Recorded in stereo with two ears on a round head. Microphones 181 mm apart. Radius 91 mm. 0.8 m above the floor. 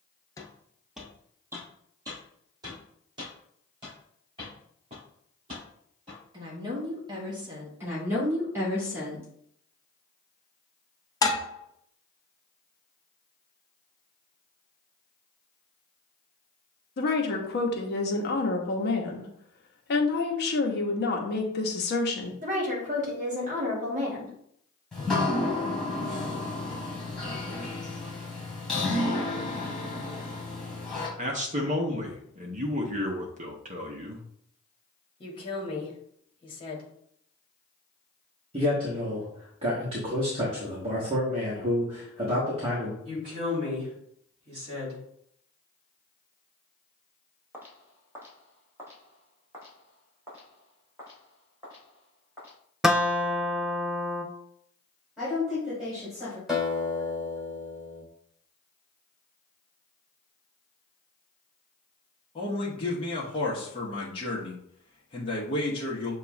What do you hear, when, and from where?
0.4 s footsteps: 15° left (ahead or behind), 0.8 m; by 6.2 s 30° right (ahead or behind), 5 m
6.3 s a woman speaking: 20° right (ahead or behind), 1.2 m
7.8 s a woman speaking: 15° right (ahead or behind), 1.9 m
11.2 s dishes clattering: 20° left (ahead or behind), 0.9 m
17.0 s a woman speaking: 55° left (ahead or behind), 0.9 m
22.4 s a woman speaking: 40° right (ahead or behind), 1.5 m
24.9 s dripping: 5° left (ahead or behind), 2 m
31.2 s a man speaking: 35° right (ahead or behind), 0.7 m
35.2 s a woman speaking: 25° left (ahead or behind), 1.3 m
38.5 s a man speaking: 30° right (ahead or behind), 1.1 m
43.0 s a woman speaking: 30° right (ahead or behind), 2.5 m
47.5 s footsteps: 10° right (ahead or behind), 1.2 m; by 52.6 s 15° right (ahead or behind), 4 m
52.8 s a guitar: 5° right (ahead or behind), 0.6 m
55.2 s a woman speaking: centre (ahead or behind), 2.5 m
56.5 s a guitar: 5° right (ahead or behind), 2 m
62.4 s a man speaking: 25° left (ahead or behind), 1.0 m